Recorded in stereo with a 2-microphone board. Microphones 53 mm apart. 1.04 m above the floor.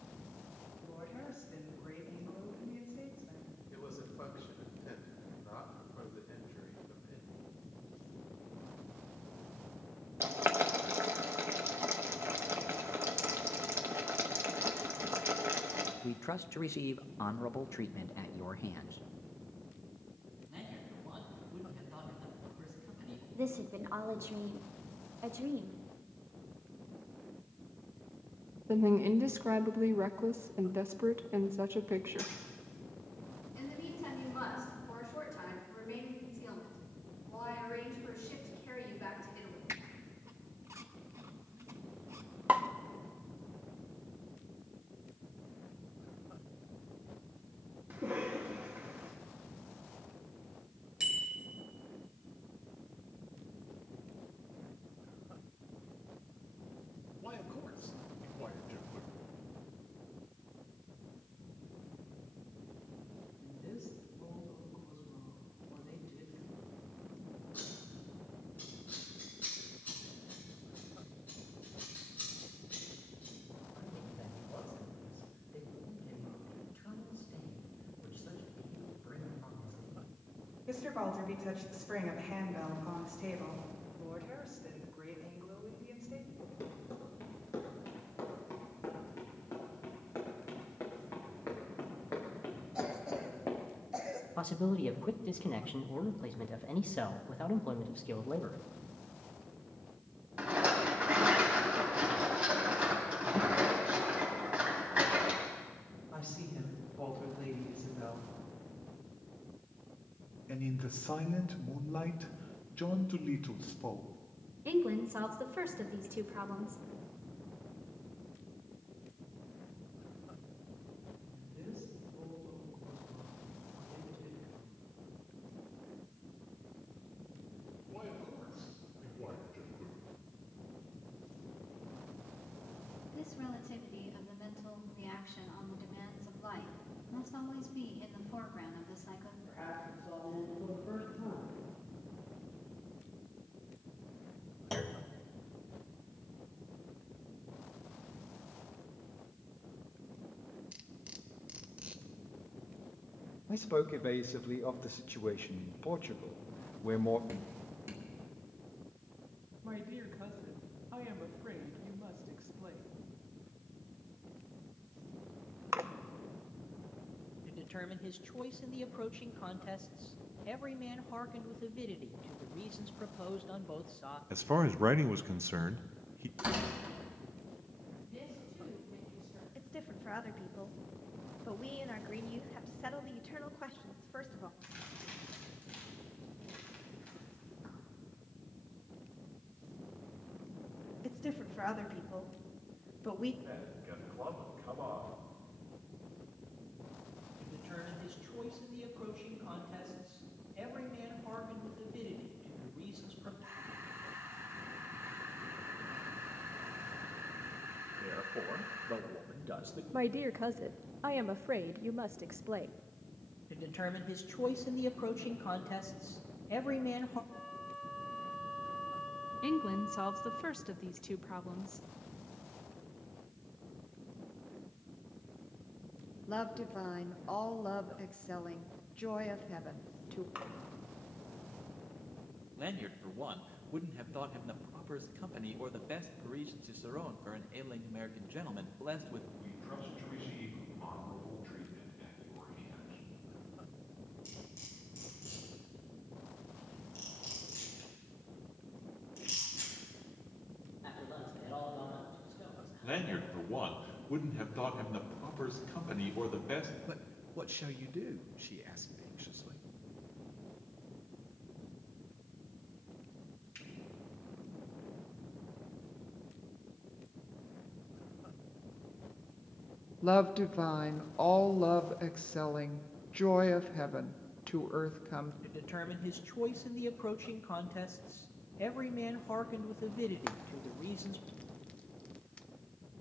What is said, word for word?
Lighthouse in the Great Anglo-Indian States? It was a function intended not for the injury of any. We trust to receive honorable treatment at your hands. This had been all a dream. A dream. Something indescribably reckless and desperate in such a picture. In the meantime, you must, for a short time, remain in concealment, while I arrange for a ship to carry you back to Italy. Why, of course, inquired Jim quickly. This old uncle was wrong, for they did come. I think that he was in this. They warned him of the eternal stain which such deeds bring upon his name. Mister Balderby touched the spring of a handbell upon his table. Lord Harriston, the Great Anglo-Indian State? Possibility of quick disconnection or replacement of any cell without employment of skilled labor. I see him, faltered Lady Isabel. And in the silent moonlight, John Dolittle spoke. England solves the first of these two problems. This old uncle was wrong, for they did come. Why, of course, inquired Jim quickly. This relativity of the mental reaction on the demands of life must always be in the foreground of the psycho. Perhaps you saw him for the first time. I spoke evasively of the situation in Portugal, where more... My dear cousin, I am afraid you must explain. To determine his choice in the approaching contests, every man hearkened with avidity to the reasons proposed on both sides. As far as writing was concerned, he... This, too, may be certain. It's different for other people. But we in our green youth have to settle the eternal questions, first of all. It's different for other people. But we... Men, get a club and come on. To determine his choice in the approaching contests, every man hearkened with avidity to the reasons proposed. Therefore, the woman does the... My dear cousin, I am afraid you must explain. To determine his choice in the approaching contests, every man... England solves the first of these two problems. Love divine, all love excelling, joy of heaven, to... Lanyard, for one, wouldn't have thought him the properest company or the best Parisian cicerone for an ailing American gentleman blessed with... We trust to receive honorable treatment at your hands. After lunch, they had all gone up to Stones. Lanyard, for one, wouldn't have thought him the properest company or the best... But what shall you do? She asked anxiously. Love divine, all love excelling, joy of heaven, to earth come. To determine his choice in the approaching contests, every man hearkened with avidity to the reasons...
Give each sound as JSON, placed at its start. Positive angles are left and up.
{"t": 0.8, "sound": "a woman speaking", "side_deg": 75, "distance_m": 6.0}
{"t": 3.7, "sound": "a man speaking", "side_deg": 80, "distance_m": 4.0}
{"t": 10.2, "sound": "boiling", "side_deg": -60, "distance_m": 1.2}
{"t": 16.0, "sound": "a man speaking", "side_deg": 75, "distance_m": 0.5}
{"t": 20.5, "sound": "a man speaking", "side_deg": -15, "distance_m": 8.5}
{"t": 23.4, "sound": "a woman speaking", "side_deg": -60, "distance_m": 1.2}
{"t": 28.7, "sound": "a woman speaking", "side_deg": -55, "distance_m": 0.9}
{"t": 32.2, "sound": "a dropped coin", "side_deg": 70, "distance_m": 10.0}
{"t": 33.5, "sound": "a woman speaking", "side_deg": 85, "distance_m": 9.5}
{"t": 39.7, "sound": "a squeak", "side_deg": -75, "distance_m": 0.9}
{"t": 42.5, "sound": "a pop", "side_deg": -30, "distance_m": 0.8}
{"t": 47.9, "sound": "a cough", "side_deg": -45, "distance_m": 1.7}
{"t": 51.0, "sound": "a bicycle bell", "side_deg": -15, "distance_m": 3.0}
{"t": 57.2, "sound": "a man speaking", "side_deg": 35, "distance_m": 2.0}
{"t": 63.3, "sound": "a woman speaking", "side_deg": 65, "distance_m": 6.0}
{"t": 67.5, "sound": "scissors", "side_deg": 40, "distance_m": 7.0}
{"t": 73.8, "sound": "a man speaking", "side_deg": 55, "distance_m": 6.0}
{"t": 80.7, "sound": "a woman speaking", "side_deg": -5, "distance_m": 5.0}
{"t": 83.9, "sound": "a woman speaking", "side_deg": -10, "distance_m": 4.0}
{"t": 86.4, "sound": "running footsteps", "side_deg": 75, "distance_m": 9.0}
{"t": 92.8, "sound": "a cough", "side_deg": -15, "distance_m": 4.0}
{"t": 94.4, "sound": "a man speaking", "side_deg": 30, "distance_m": 1.3}
{"t": 100.4, "sound": "a rattle", "side_deg": -25, "distance_m": 4.5}
{"t": 106.1, "sound": "a woman speaking", "side_deg": 30, "distance_m": 6.0}
{"t": 110.5, "sound": "a man speaking", "side_deg": 35, "distance_m": 1.5}
{"t": 114.7, "sound": "a woman speaking", "side_deg": -50, "distance_m": 1.4}
{"t": 121.3, "sound": "a woman speaking", "side_deg": -50, "distance_m": 6.5}
{"t": 127.9, "sound": "a man speaking", "side_deg": 15, "distance_m": 3.0}
{"t": 133.1, "sound": "a woman speaking", "side_deg": 70, "distance_m": 2.5}
{"t": 139.4, "sound": "a man speaking", "side_deg": 50, "distance_m": 9.5}
{"t": 144.7, "sound": "a clunk", "side_deg": 5, "distance_m": 1.4}
{"t": 150.7, "sound": "cutlery clinking", "side_deg": -30, "distance_m": 0.8}
{"t": 153.5, "sound": "a man speaking", "side_deg": 50, "distance_m": 0.9}
{"t": 157.3, "sound": "dripping", "side_deg": -65, "distance_m": 2.5}
{"t": 159.6, "sound": "a woman speaking", "side_deg": -65, "distance_m": 1.6}
{"t": 165.7, "sound": "a splash", "side_deg": -65, "distance_m": 0.6}
{"t": 167.5, "sound": "a man speaking", "side_deg": 20, "distance_m": 0.8}
{"t": 174.3, "sound": "a man speaking", "side_deg": -60, "distance_m": 0.5}
{"t": 176.4, "sound": "tearing paper", "side_deg": -25, "distance_m": 7.0}
{"t": 178.0, "sound": "a woman speaking", "side_deg": 15, "distance_m": 5.0}
{"t": 179.6, "sound": "a woman speaking", "side_deg": 20, "distance_m": 1.0}
{"t": 184.6, "sound": "a crack", "side_deg": 30, "distance_m": 5.0}
{"t": 191.0, "sound": "a woman speaking", "side_deg": 5, "distance_m": 1.2}
{"t": 193.4, "sound": "a man speaking", "side_deg": -55, "distance_m": 4.5}
{"t": 197.4, "sound": "a man speaking", "side_deg": -15, "distance_m": 6.5}
{"t": 203.4, "sound": "breathing", "side_deg": -70, "distance_m": 1.6}
{"t": 208.0, "sound": "a man speaking", "side_deg": -50, "distance_m": 1.5}
{"t": 209.9, "sound": "a woman speaking", "side_deg": -60, "distance_m": 0.5}
{"t": 213.5, "sound": "a man speaking", "side_deg": 80, "distance_m": 1.2}
{"t": 217.3, "sound": "a flute", "side_deg": 10, "distance_m": 0.9}
{"t": 219.4, "sound": "a woman speaking", "side_deg": 10, "distance_m": 0.6}
{"t": 226.3, "sound": "a woman speaking", "side_deg": 20, "distance_m": 0.9}
{"t": 230.3, "sound": "a splash", "side_deg": -25, "distance_m": 1.8}
{"t": 232.6, "sound": "a man speaking", "side_deg": -40, "distance_m": 0.9}
{"t": 239.4, "sound": "a man speaking", "side_deg": 30, "distance_m": 8.5}
{"t": 244.2, "sound": "cutlery clinking", "side_deg": 65, "distance_m": 5.0}
{"t": 250.8, "sound": "a man speaking", "side_deg": 80, "distance_m": 5.5}
{"t": 252.8, "sound": "a man speaking", "side_deg": 40, "distance_m": 2.0}
{"t": 256.9, "sound": "a man speaking", "side_deg": -50, "distance_m": 0.8}
{"t": 263.6, "sound": "a finger snap", "side_deg": 60, "distance_m": 2.5}
{"t": 270.0, "sound": "a woman speaking", "side_deg": 25, "distance_m": 0.7}
{"t": 275.4, "sound": "a man speaking", "side_deg": 60, "distance_m": 0.9}
{"t": 280.3, "sound": "frying", "side_deg": 25, "distance_m": 0.6}